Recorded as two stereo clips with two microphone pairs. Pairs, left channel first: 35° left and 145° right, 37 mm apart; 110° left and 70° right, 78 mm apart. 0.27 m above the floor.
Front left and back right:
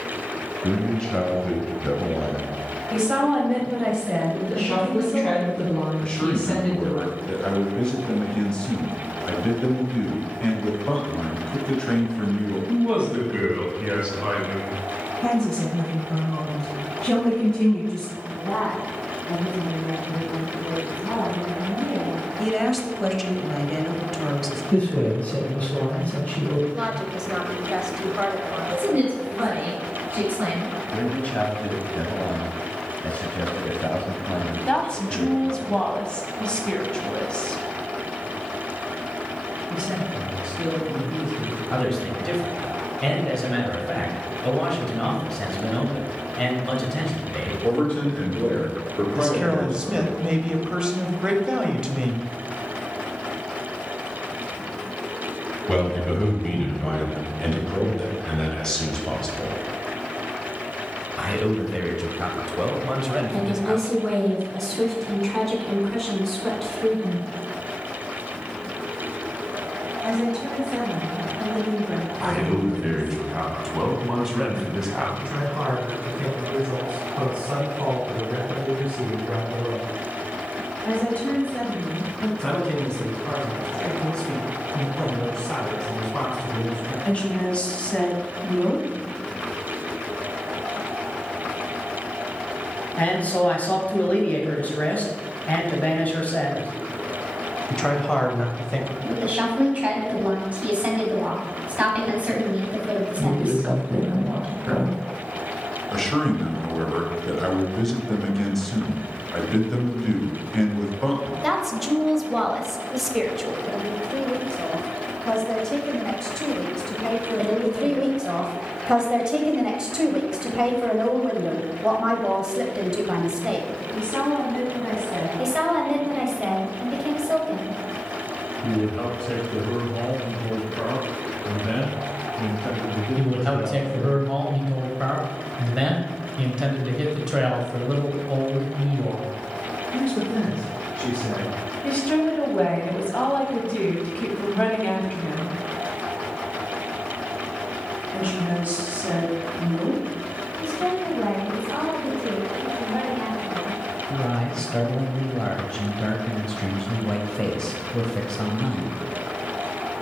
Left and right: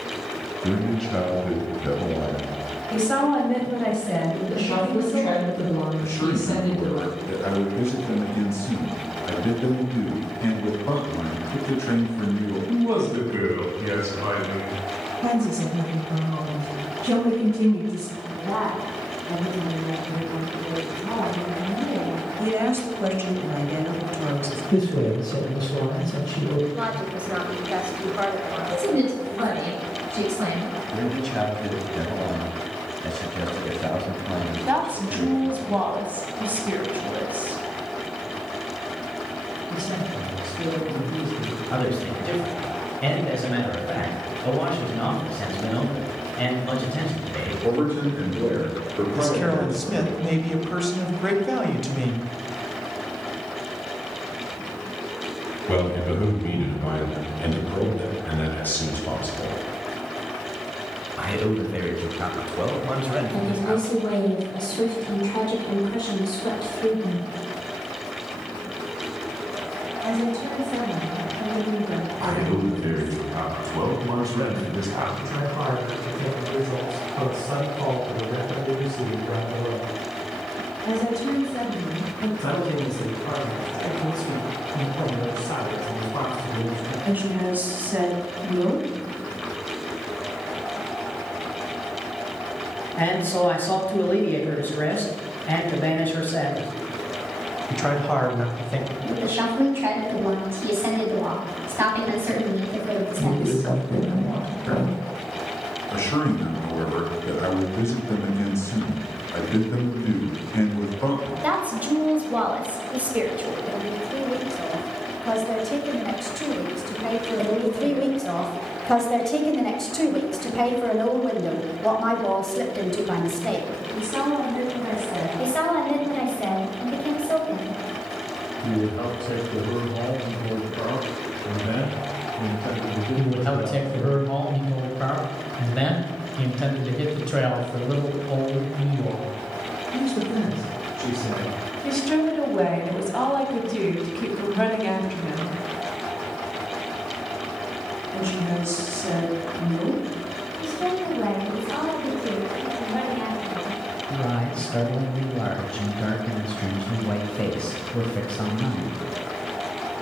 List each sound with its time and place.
0.6 s a man speaking: 25° left, 1.0 m
2.9 s a woman speaking: 175° left, 1.1 m
4.3 s a woman speaking: 90° left, 1.7 m
6.0 s a man speaking: 80° left, 1.2 m
12.7 s a man speaking: 105° right, 1.9 m
15.2 s a woman speaking: 25° right, 2.5 m
18.1 s a woman speaking: 20° left, 2.5 m
22.4 s a woman speaking: 55° right, 1.0 m
24.7 s a man speaking: 85° left, 2.5 m
26.7 s a woman speaking: 115° right, 1.0 m
28.7 s a woman speaking: 120° right, 2.0 m
30.9 s a man speaking: 25° left, 1.3 m
34.7 s a woman speaking: 15° right, 1.2 m
39.7 s a man speaking: 80° right, 2.5 m
41.7 s a man speaking: 65° left, 1.6 m
47.6 s a man speaking: 5° right, 3.5 m
49.1 s a man speaking: 160° right, 1.0 m
55.7 s a man speaking: 80° left, 1.6 m
61.2 s a man speaking: 105° right, 0.9 m
63.3 s a woman speaking: 120° left, 2.5 m
70.0 s a woman speaking: 90° right, 1.8 m
72.2 s a man speaking: 70° right, 1.6 m
75.2 s a man speaking: 110° right, 2 m
80.8 s a woman speaking: 75° left, 2.5 m
82.4 s a man speaking: 100° left, 3 m
87.0 s a woman speaking: 10° right, 1.5 m
93.0 s a man speaking: 50° left, 1.5 m
97.7 s a man speaking: 30° left, 1.0 m
99.0 s a woman speaking: 120° right, 2 m
103.2 s a woman speaking: 170° left, 2.5 m
105.9 s a man speaking: 110° left, 1.1 m
111.4 s a woman speaking: 65° right, 0.9 m
113.7 s a woman speaking: 20° left, 0.9 m
117.4 s a woman speaking: 170° right, 1.2 m
123.9 s a woman speaking: 15° right, 2.5 m
125.4 s a woman speaking: 160° left, 1.4 m
128.6 s a man speaking: 95° left, 3.5 m
133.2 s a man speaking: 175° left, 1.3 m
139.9 s a man speaking: 90° left, 3.5 m
141.8 s a woman speaking: 30° left, 1.4 m
148.1 s a woman speaking: 120° right, 1.7 m
150.6 s a woman speaking: 160° right, 1.4 m
154.1 s a man speaking: 50° left, 0.9 m